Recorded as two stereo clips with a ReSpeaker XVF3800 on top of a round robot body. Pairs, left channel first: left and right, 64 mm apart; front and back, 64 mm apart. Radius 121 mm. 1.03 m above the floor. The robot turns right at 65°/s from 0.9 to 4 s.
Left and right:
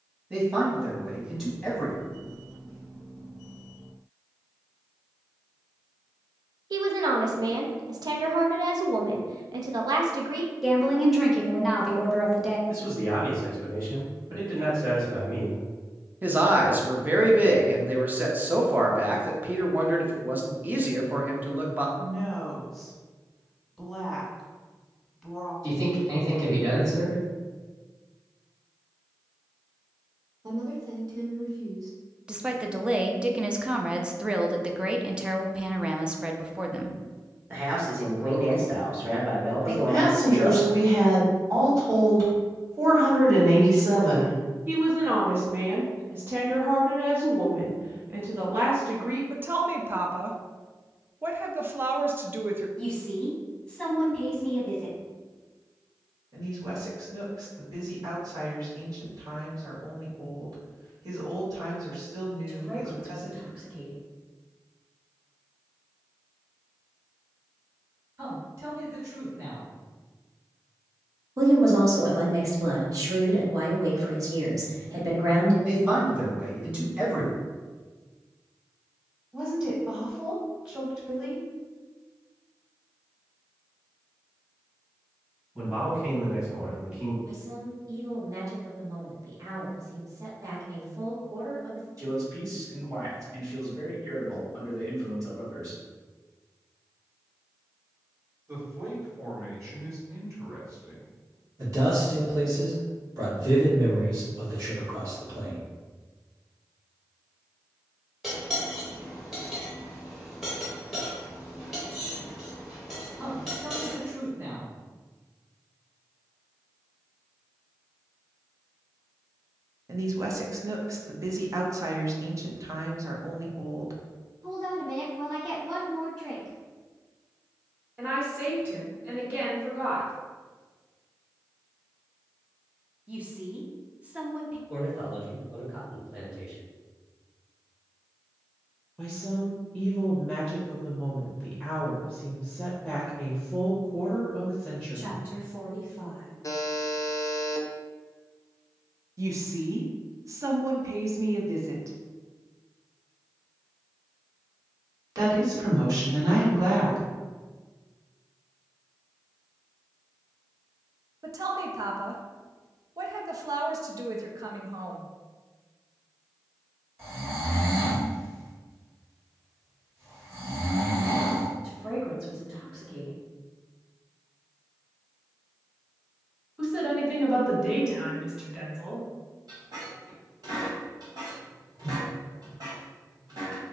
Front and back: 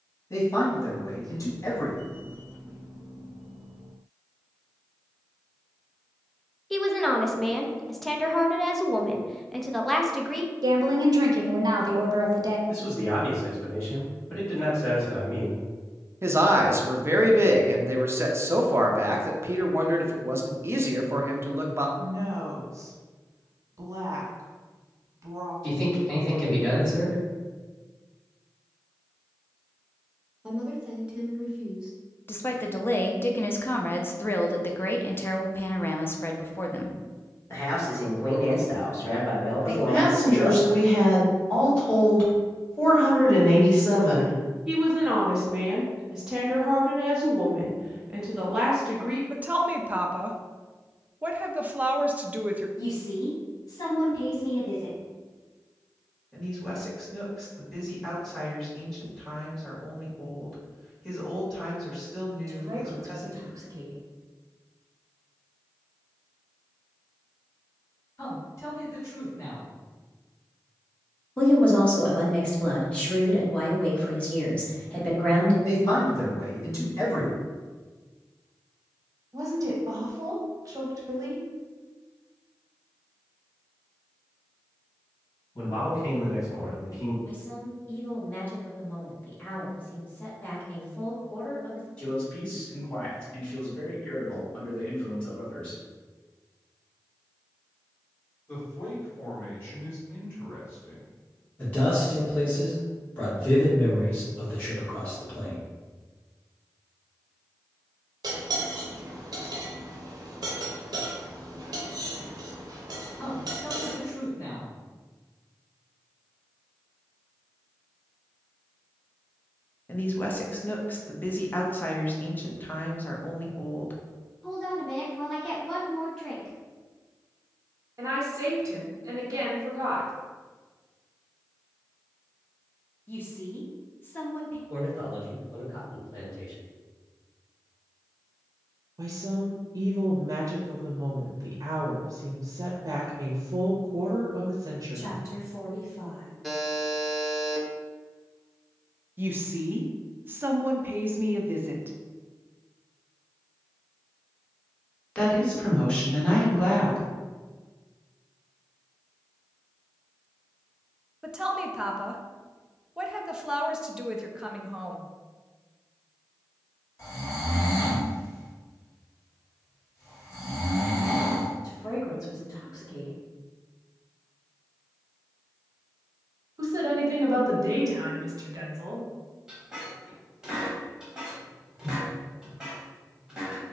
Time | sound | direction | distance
0.3 | a man speaking | 30° right | 0.8 m
6.7 | a woman speaking | 90° right | 0.5 m
10.6 | a woman speaking | straight behind | 0.5 m
12.7 | a man speaking | 55° right | 1.4 m
16.2 | a man speaking | 145° right | 0.6 m
22.0 | a woman speaking | straight behind | 0.9 m
25.6 | a man speaking | 65° right | 1.9 m
30.4 | a woman speaking | 105° right | 0.9 m
32.3 | a woman speaking | 25° right | 0.5 m
37.5 | a man speaking | 40° right | 1.4 m
39.6 | a woman speaking | 65° right | 1.8 m
44.7 | a woman speaking | 105° right | 0.8 m
49.3 | a woman speaking | 125° right | 0.5 m
52.8 | a woman speaking | 5° left | 0.9 m
56.3 | a woman speaking | 75° right | 1.4 m
62.5 | a woman speaking | 155° right | 1.0 m
68.2 | a man speaking | 45° right | 1.8 m
71.4 | a woman speaking | 70° right | 1.1 m
75.6 | a man speaking | 30° right | 1.9 m
79.3 | a woman speaking | 160° right | 1.1 m
85.5 | a man speaking | 30° right | 1.8 m
87.2 | a woman speaking | 60° right | 1.1 m
92.0 | a man speaking | 75° right | 1.9 m
98.5 | a man speaking | 60° right | 1.8 m
101.6 | a man speaking | 65° right | 1.3 m
108.2 | cutlery clinking | 175° right | 0.6 m
113.2 | a man speaking | 35° right | 1.5 m
119.9 | a woman speaking | 60° right | 0.6 m
124.4 | a woman speaking | 85° right | 1.6 m
128.0 | a woman speaking | 150° right | 0.8 m
133.1 | a woman speaking | 35° right | 0.8 m
134.7 | a man speaking | 30° right | 1.7 m
139.0 | a woman speaking | 170° left | 0.6 m
144.9 | a woman speaking | 30° right | 1.9 m
146.4 | a buzzer | 90° left | 0.5 m
149.2 | a woman speaking | 125° right | 0.6 m
155.2 | a woman speaking | 70° right | 1.3 m
161.2 | a woman speaking | 100° right | 0.6 m
167.0 | snoring | 40° right | 1.6 m
171.6 | a woman speaking | 30° right | 1.4 m
176.6 | a woman speaking | 170° right | 1.0 m
179.5 | a squeak | 100° right | 1.1 m